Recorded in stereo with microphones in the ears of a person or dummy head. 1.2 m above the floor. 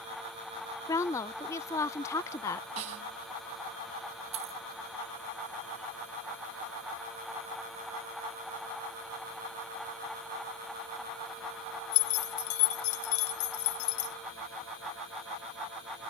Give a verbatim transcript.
Brownlow, that we have so often talked about.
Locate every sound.
0.9 s a woman speaking: 10° left (ahead or behind)
2.8 s a snare drum: 45° right (ahead or behind)
4.3 s a dropped coin: 45° right (ahead or behind)
11.9 s keys jangling: 40° left (ahead or behind)